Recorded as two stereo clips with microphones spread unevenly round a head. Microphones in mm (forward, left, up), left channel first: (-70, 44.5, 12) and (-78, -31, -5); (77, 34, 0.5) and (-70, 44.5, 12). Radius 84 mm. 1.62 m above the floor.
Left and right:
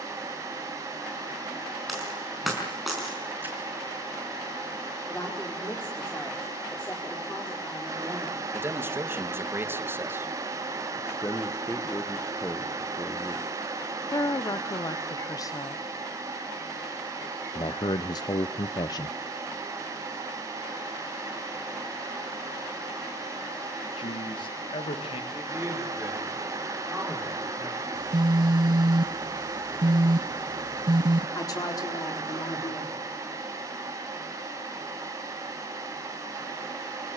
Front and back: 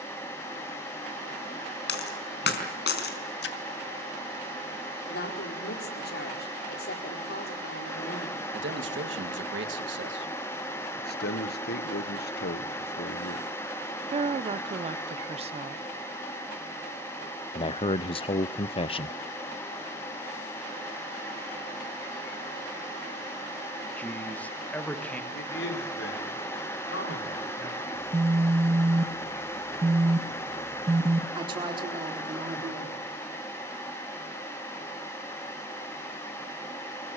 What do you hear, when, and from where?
1.9 s a dropped coin: straight ahead, 4.5 m
3.4 s a splash: 15° right, 1.9 m
5.1 s a woman speaking: 5° left, 5 m
8.5 s a man speaking: 155° right, 2.5 m
11.0 s a man speaking: 10° left, 1.3 m
14.1 s a woman speaking: 125° left, 1.0 m
17.6 s a man speaking: 50° left, 0.6 m
24.0 s a man speaking: 75° left, 2 m
25.3 s a man speaking: 10° right, 6 m
27.9 s a phone buzzing: 110° right, 0.9 m
31.4 s a woman speaking: 120° left, 4 m